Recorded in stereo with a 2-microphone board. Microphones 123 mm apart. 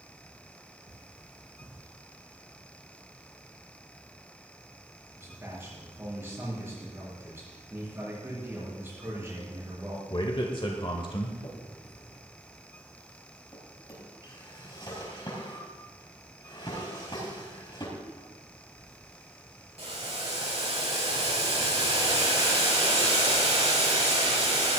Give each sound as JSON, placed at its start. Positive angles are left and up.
{"t": 0.9, "sound": "cutlery clinking", "side_deg": -70, "distance_m": 6.0}
{"t": 5.2, "sound": "a man speaking", "side_deg": -20, "distance_m": 5.5}
{"t": 10.1, "sound": "a man speaking", "side_deg": 45, "distance_m": 1.1}
{"t": 11.4, "sound": "a finger snap", "side_deg": 70, "distance_m": 3.5}
{"t": 13.5, "sound": "a drawer", "side_deg": 40, "distance_m": 4.5}
{"t": 19.8, "sound": "boiling", "side_deg": -55, "distance_m": 5.0}